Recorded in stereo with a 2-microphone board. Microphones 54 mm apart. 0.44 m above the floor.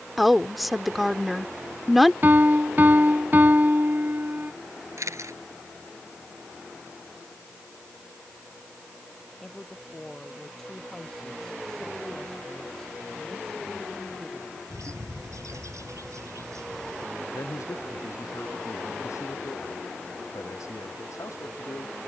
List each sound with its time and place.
0.2 s a woman speaking: centre (ahead or behind)
2.2 s a piano: 40° right (ahead or behind)
5.0 s a camera shutter: 80° right
9.4 s a woman speaking: 5° left (ahead or behind)
14.7 s a bird: 85° right
17.3 s a man speaking: 85° left